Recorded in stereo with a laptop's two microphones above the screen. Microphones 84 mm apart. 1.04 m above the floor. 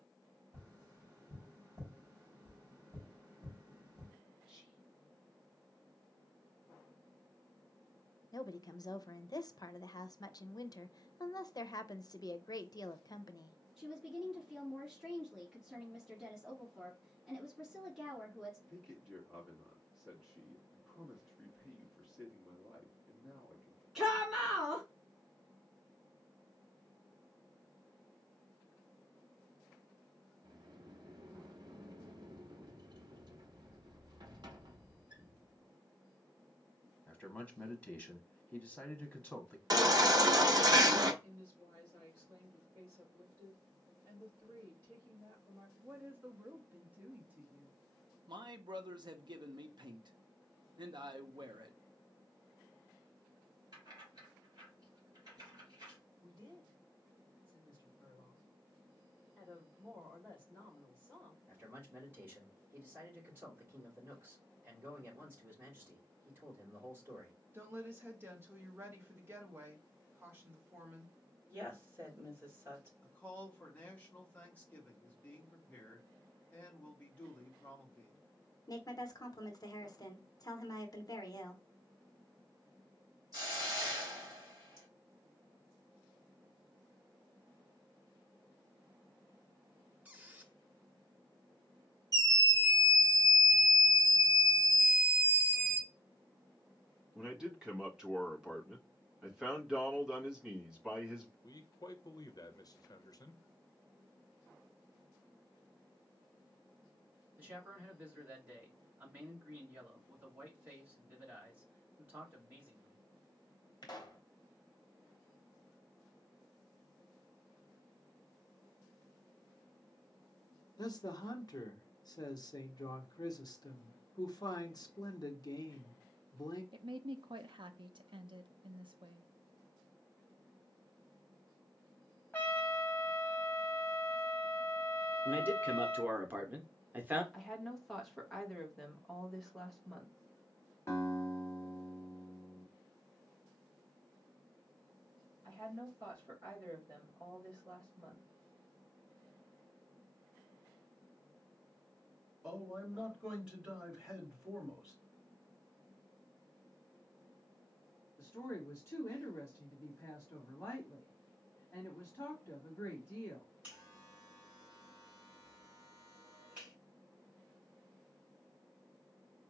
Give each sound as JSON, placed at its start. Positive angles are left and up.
{"t": 0.5, "sound": "tapping", "side_deg": -35, "distance_m": 3.5}
{"t": 4.5, "sound": "whispering", "side_deg": -5, "distance_m": 2.0}
{"t": 8.3, "sound": "a woman speaking", "side_deg": 50, "distance_m": 0.5}
{"t": 13.8, "sound": "a woman speaking", "side_deg": 0, "distance_m": 2.5}
{"t": 18.7, "sound": "a man speaking", "side_deg": -5, "distance_m": 3.0}
{"t": 23.9, "sound": "a shout", "side_deg": -5, "distance_m": 2.5}
{"t": 30.4, "sound": "a sliding door", "side_deg": -55, "distance_m": 0.7}
{"t": 37.1, "sound": "a man speaking", "side_deg": 10, "distance_m": 0.9}
{"t": 39.7, "sound": "a baby crying", "side_deg": -50, "distance_m": 0.7}
{"t": 41.2, "sound": "a woman speaking", "side_deg": -25, "distance_m": 3.0}
{"t": 45.8, "sound": "a woman speaking", "side_deg": -20, "distance_m": 0.7}
{"t": 48.3, "sound": "a man speaking", "side_deg": -60, "distance_m": 0.7}
{"t": 53.7, "sound": "keys jangling", "side_deg": -50, "distance_m": 2.5}
{"t": 56.2, "sound": "a woman speaking", "side_deg": -30, "distance_m": 3.0}
{"t": 61.5, "sound": "a man speaking", "side_deg": -25, "distance_m": 2.5}
{"t": 67.5, "sound": "a woman speaking", "side_deg": -30, "distance_m": 1.0}
{"t": 71.5, "sound": "a woman speaking", "side_deg": -30, "distance_m": 2.0}
{"t": 73.0, "sound": "a man speaking", "side_deg": 15, "distance_m": 1.1}
{"t": 78.7, "sound": "a woman speaking", "side_deg": 45, "distance_m": 1.0}
{"t": 83.3, "sound": "a hiss", "side_deg": -50, "distance_m": 1.6}
{"t": 90.0, "sound": "a squeak", "side_deg": -20, "distance_m": 0.7}
{"t": 92.1, "sound": "a scream", "side_deg": -40, "distance_m": 1.6}
{"t": 97.2, "sound": "a man speaking", "side_deg": -10, "distance_m": 1.1}
{"t": 101.4, "sound": "a man speaking", "side_deg": 50, "distance_m": 0.7}
{"t": 107.4, "sound": "a man speaking", "side_deg": -25, "distance_m": 1.7}
{"t": 113.8, "sound": "a pop", "side_deg": 55, "distance_m": 1.0}
{"t": 120.8, "sound": "a man speaking", "side_deg": 50, "distance_m": 0.8}
{"t": 126.7, "sound": "a woman speaking", "side_deg": -70, "distance_m": 0.5}
{"t": 132.3, "sound": "a trumpet", "side_deg": 25, "distance_m": 0.9}
{"t": 135.2, "sound": "a man speaking", "side_deg": -20, "distance_m": 0.8}
{"t": 137.3, "sound": "a woman speaking", "side_deg": 5, "distance_m": 0.8}
{"t": 140.9, "sound": "a guitar", "side_deg": 35, "distance_m": 1.0}
{"t": 145.4, "sound": "a woman speaking", "side_deg": -45, "distance_m": 3.0}
{"t": 152.4, "sound": "a man speaking", "side_deg": -10, "distance_m": 3.0}
{"t": 158.2, "sound": "a woman speaking", "side_deg": 25, "distance_m": 1.4}
{"t": 163.6, "sound": "a buzzer", "side_deg": -20, "distance_m": 3.0}